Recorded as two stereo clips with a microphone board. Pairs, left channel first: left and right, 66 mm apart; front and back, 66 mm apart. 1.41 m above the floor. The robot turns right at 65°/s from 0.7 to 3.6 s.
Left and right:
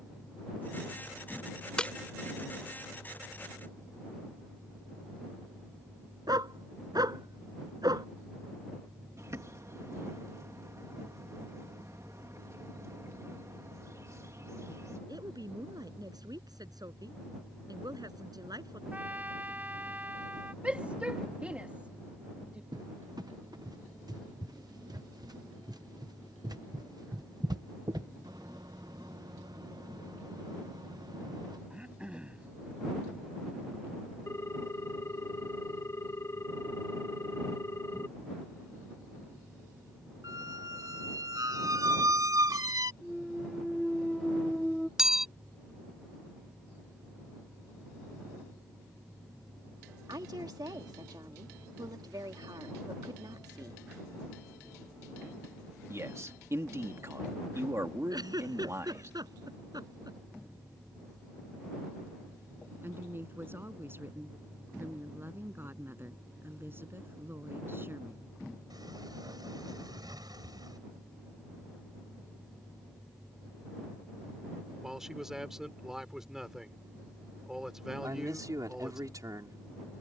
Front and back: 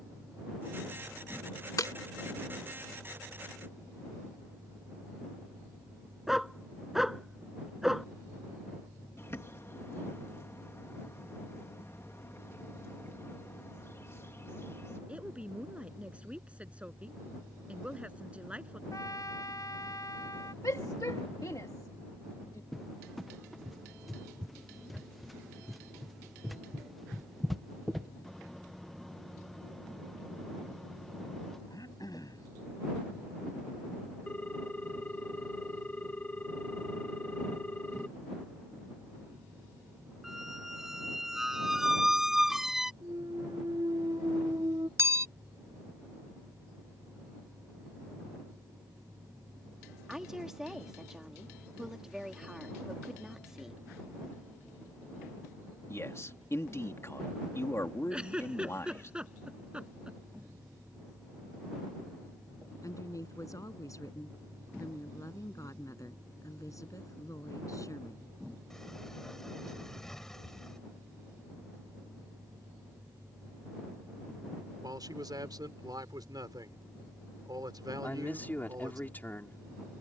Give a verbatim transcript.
It will be moonlight next week, said Sophie, and we'll have some delightful... Mister Penis! I dare say, said Johnny, who looked very hard but could not see. Yes, indeed, Colin. You are worthy and wise. Underneath was always written, from your loving godmother, Elizabeth Lloyd Sherman. While she was absent, life was nothing. All its value, I miss you at every turn.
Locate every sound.
1.8 s breaking glass: 15° left; by 1.9 s 25° left
6.3 s a dog barking: 95° right
9.2 s a bird: 50° right
15.1 s a woman speaking: 110° right
18.9 s a trumpet: 25° right
20.6 s a shout: 20° right
22.7 s a cupboard door: 90° right
28.2 s a microwave: 85° right
31.7 s throat clearing: 15° right
34.3 s a ringtone: 60° left
40.2 s a squeak: 95° right
43.0 s a clunk: straight behind
45.0 s a bell: 170° right
50.1 s a woman speaking: 100° right
55.9 s a man speaking: 45° right
58.1 s a giggle: 105° right
62.8 s a woman speaking: 35° right
68.7 s a sliding door: 85° right
74.8 s a man speaking: 175° right
78.0 s a man speaking: 60° right